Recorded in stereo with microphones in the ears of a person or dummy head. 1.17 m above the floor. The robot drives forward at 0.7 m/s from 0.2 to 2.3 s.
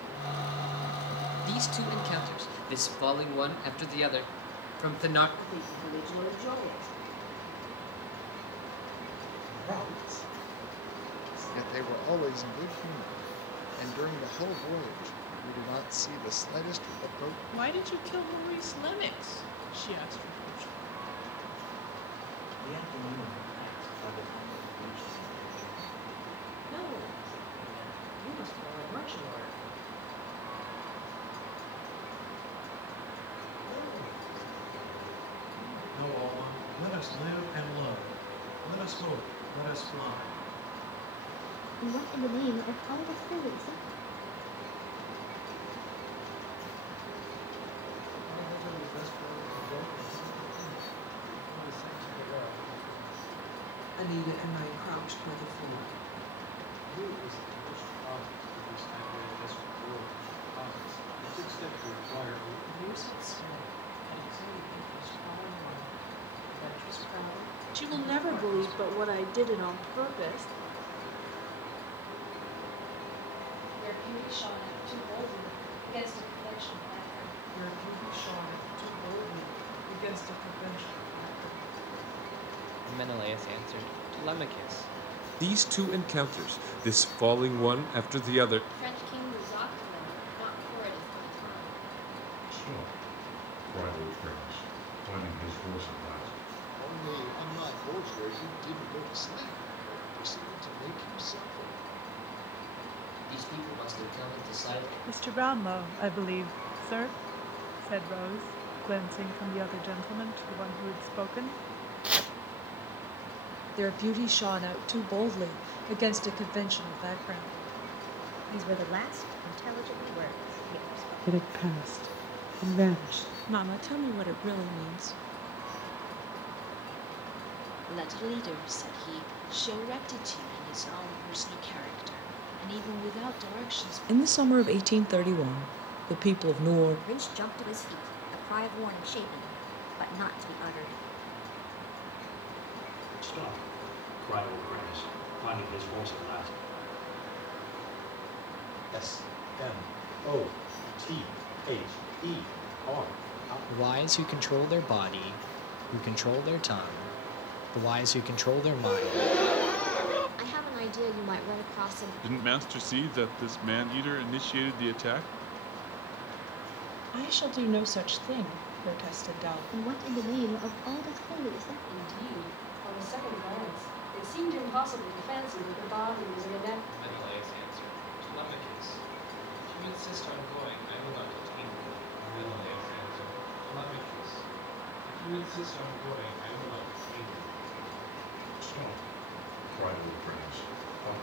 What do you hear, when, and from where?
1.5 s a man speaking: 70° left (ahead or behind), 2.5 m; by 5.3 s 75° left (ahead or behind), 2 m
5.4 s a woman speaking: 60° left (ahead or behind), 3 m
9.5 s a woman speaking: 15° right (ahead or behind), 5 m
11.5 s a man speaking: 50° left (ahead or behind), 1.0 m
17.5 s a woman speaking: 65° left (ahead or behind), 1.3 m
22.6 s a man speaking: 35° left (ahead or behind), 4 m
26.7 s a man speaking: 5° right (ahead or behind), 4 m
33.6 s a man speaking: 85° left, 6 m
35.9 s a man speaking: 65° left (ahead or behind), 6.5 m
41.8 s a woman speaking: 40° left (ahead or behind), 1.2 m
48.3 s a man speaking: 55° left (ahead or behind), 6 m
54.0 s a woman speaking: 75° left (ahead or behind), 3.5 m
56.8 s a man speaking: 10° left (ahead or behind), 4 m
62.7 s a woman speaking: 45° left (ahead or behind), 7 m
67.8 s a woman speaking: 35° right (ahead or behind), 1.6 m
73.8 s a woman speaking: 5° left (ahead or behind), 8 m
77.5 s a woman speaking: 50° left (ahead or behind), 6 m
82.8 s a man speaking: 30° right (ahead or behind), 0.8 m
85.4 s a man speaking: 15° right (ahead or behind), 0.7 m
88.7 s a woman speaking: 35° left (ahead or behind), 2.5 m
92.5 s a man speaking: 15° right (ahead or behind), 8 m
96.8 s a man speaking: 20° left (ahead or behind), 3 m
103.3 s a man speaking: 20° left (ahead or behind), 9 m
105.1 s a woman speaking: 10° right (ahead or behind), 0.6 m
112.0 s chopping: 5° right (ahead or behind), 1.0 m
113.8 s a woman speaking: 15° right (ahead or behind), 1.3 m
118.5 s a woman speaking: 55° right (ahead or behind), 1.1 m
121.3 s a woman speaking: 10° right (ahead or behind), 0.7 m
123.5 s a woman speaking: 50° right (ahead or behind), 0.7 m
127.9 s a woman speaking: centre (ahead or behind), 2 m
134.1 s a woman speaking: 40° right (ahead or behind), 0.6 m
137.1 s a woman speaking: 55° left (ahead or behind), 1.3 m
143.2 s a man speaking: 35° left (ahead or behind), 8.5 m
148.9 s a man speaking: 20° left (ahead or behind), 4.5 m
153.7 s a man speaking: 80° left, 0.8 m
158.8 s a gasp: 5° left (ahead or behind), 0.9 m
160.4 s a woman speaking: 55° right (ahead or behind), 1.1 m
162.2 s a man speaking: 60° right (ahead or behind), 0.5 m
167.1 s a woman speaking: 50° right (ahead or behind), 1.4 m
169.7 s a woman speaking: centre (ahead or behind), 1.6 m
171.9 s a woman speaking: centre (ahead or behind), 7 m
176.9 s a man speaking: 30° left (ahead or behind), 7 m
182.2 s a man speaking: 5° right (ahead or behind), 8.5 m
188.6 s a man speaking: 65° left (ahead or behind), 5.5 m